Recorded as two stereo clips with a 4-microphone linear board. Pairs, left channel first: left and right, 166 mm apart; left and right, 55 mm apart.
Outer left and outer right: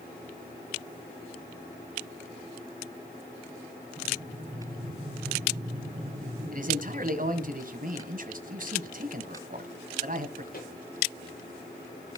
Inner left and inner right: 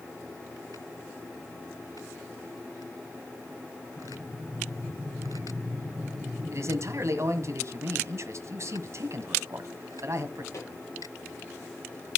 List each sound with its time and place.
4.0 s breathing: 45° right (ahead or behind), 1.2 m
6.5 s a man speaking: 55° right (ahead or behind), 1.6 m
10.5 s footsteps: 60° left (ahead or behind), 6 m